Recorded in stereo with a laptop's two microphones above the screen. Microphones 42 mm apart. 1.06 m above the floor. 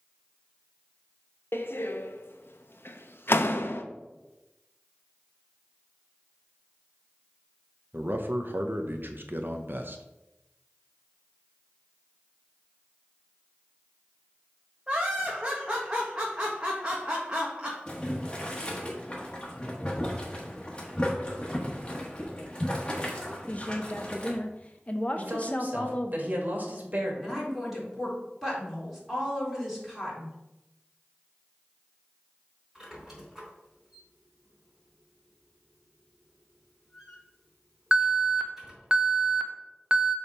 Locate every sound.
1.5 s a door slam: 60° left (ahead or behind), 0.6 m
7.9 s a man speaking: 50° right (ahead or behind), 0.7 m
14.9 s laughter: 20° right (ahead or behind), 1.3 m
17.9 s boiling: 25° left (ahead or behind), 1.2 m
23.5 s a woman speaking: 35° left (ahead or behind), 0.7 m
25.2 s a man speaking: 45° right (ahead or behind), 2 m
27.2 s a woman speaking: centre (ahead or behind), 3.5 m
32.8 s a squeak: 5° right (ahead or behind), 4 m
37.9 s an alarm: 20° right (ahead or behind), 0.7 m